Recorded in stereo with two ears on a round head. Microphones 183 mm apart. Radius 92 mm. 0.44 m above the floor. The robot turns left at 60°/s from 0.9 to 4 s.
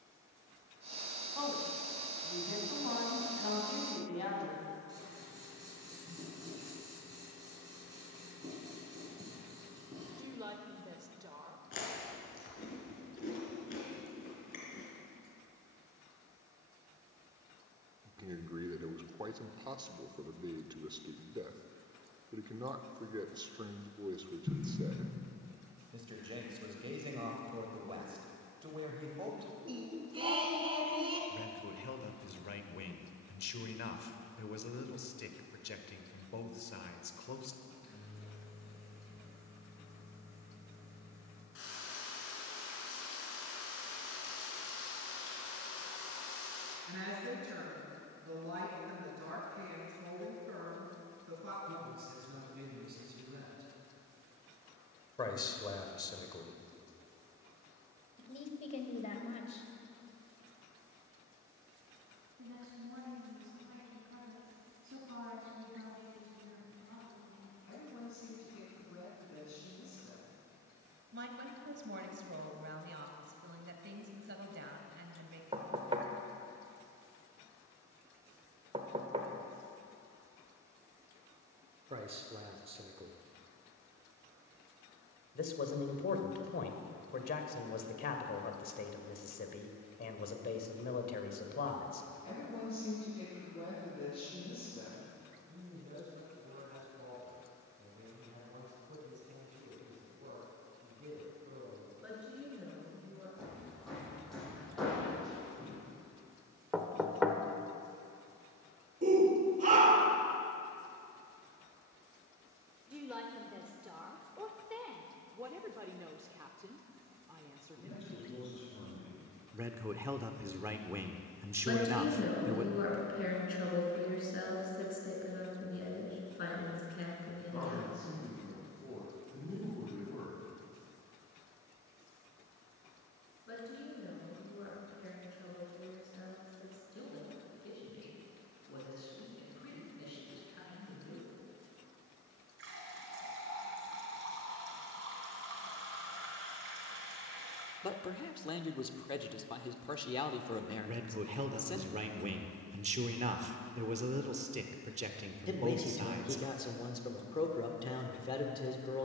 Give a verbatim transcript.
Oh, this is the one. L'amphithéâtre. Do you like them best dark? He can agree that it was quite impossible for the babe to escape death, but he cannot forget the strange voice which had said, Mister Jinx was gazing off toward the west, to where he hoped Redcoat held up his right wing, and sure enough, there was a little stick projecting from both sides close. And as they turned, the light and the dark hands holding firm, the fox has not been here since you left. Price laughed cynically. At least we can do that much. The next morning was quite incredible, so far as we were not able to hear him properly. Everyone seemed to get the breath that she missed them. Mike went for his morning stroll around the office, feeling that things had settled down and had made them prepared. Price laughed cynically. This was an important point, for Jackson was the capital of the state of Mississippi and was a base of military supplies. Everyone seemed to get the breath of this. She missed them. He doesn't word has fallen. And when he had once put his hand to a piece of work, he did it thoroughly. But do you know you are Do you like them best dark or thin? What everybody knows, Captain. I answered him. Redcoat held up his right wing, and sure but enough, you know there would. You are preparing trouble for yourself, said Stickler from the edge, finding his captain getting out. I had seen them here before, and knew who they were. But do you know you are preparing trouble for yourself, said Stickler, fidgeting, with a sweet and pretty fish was trying to do. But perhaps Lanyard was prejudiced by his partiality for Americans. Redcoat held up his right wing, and sure enough, there was a little stick projecting from both sides. He got some ones from a croaker uptown who fed him to his girl.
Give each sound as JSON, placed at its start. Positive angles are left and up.
{"t": 1.4, "sound": "a woman speaking", "azimuth_deg": -165, "distance_m": 3.5}
{"t": 4.9, "sound": "scissors", "side_deg": -20, "distance_m": 5.0}
{"t": 10.2, "sound": "a woman speaking", "side_deg": -20, "distance_m": 1.5}
{"t": 11.7, "sound": "chewing", "side_deg": 40, "distance_m": 3.5}
{"t": 18.1, "sound": "a man speaking", "side_deg": -20, "distance_m": 0.7}
{"t": 24.5, "sound": "an explosion", "side_deg": -10, "distance_m": 2.5}
{"t": 25.9, "sound": "a man speaking", "side_deg": -25, "distance_m": 2.5}
{"t": 29.6, "sound": "singing", "side_deg": -25, "distance_m": 1.7}
{"t": 31.3, "sound": "a man speaking", "side_deg": 50, "distance_m": 1.5}
{"t": 37.6, "sound": "a microwave", "side_deg": 25, "distance_m": 5.0}
{"t": 41.5, "sound": "frying", "side_deg": 70, "distance_m": 4.5}
{"t": 46.9, "sound": "a woman speaking", "side_deg": -65, "distance_m": 6.0}
{"t": 51.7, "sound": "a man speaking", "side_deg": -50, "distance_m": 5.5}
{"t": 55.2, "sound": "a man speaking", "side_deg": 20, "distance_m": 1.9}
{"t": 58.2, "sound": "a woman speaking", "side_deg": 35, "distance_m": 2.0}
{"t": 62.4, "sound": "a woman speaking", "side_deg": -70, "distance_m": 3.5}
{"t": 67.7, "sound": "a woman speaking", "side_deg": 80, "distance_m": 4.0}
{"t": 71.1, "sound": "a woman speaking", "side_deg": -60, "distance_m": 2.0}
{"t": 75.5, "sound": "knocking", "side_deg": -25, "distance_m": 1.2}
{"t": 81.9, "sound": "a man speaking", "side_deg": -30, "distance_m": 0.9}
{"t": 85.3, "sound": "a man speaking", "side_deg": 45, "distance_m": 1.9}
{"t": 92.2, "sound": "a woman speaking", "side_deg": 30, "distance_m": 7.0}
{"t": 95.5, "sound": "a man speaking", "side_deg": -35, "distance_m": 3.0}
{"t": 102.0, "sound": "a woman speaking", "side_deg": -5, "distance_m": 7.0}
{"t": 103.4, "sound": "hammering", "side_deg": 0, "distance_m": 7.5}
{"t": 106.7, "sound": "knocking", "side_deg": -5, "distance_m": 1.2}
{"t": 109.0, "sound": "a shout", "side_deg": -40, "distance_m": 1.5}
{"t": 112.9, "sound": "a woman speaking", "side_deg": -5, "distance_m": 1.2}
{"t": 115.3, "sound": "a woman speaking", "side_deg": -15, "distance_m": 0.8}
{"t": 117.8, "sound": "a man speaking", "side_deg": 30, "distance_m": 6.5}
{"t": 119.5, "sound": "a man speaking", "side_deg": -15, "distance_m": 0.9}
{"t": 121.7, "sound": "a woman speaking", "side_deg": 45, "distance_m": 4.5}
{"t": 127.5, "sound": "a man speaking", "side_deg": 25, "distance_m": 6.0}
{"t": 133.5, "sound": "a woman speaking", "side_deg": 55, "distance_m": 4.5}
{"t": 136.9, "sound": "a man speaking", "side_deg": 55, "distance_m": 5.5}
{"t": 142.6, "sound": "a running tap", "side_deg": -65, "distance_m": 3.0}
{"t": 147.8, "sound": "a man speaking", "side_deg": 25, "distance_m": 0.9}
{"t": 150.8, "sound": "a man speaking", "side_deg": -35, "distance_m": 1.1}
{"t": 155.5, "sound": "a man speaking", "side_deg": 25, "distance_m": 1.5}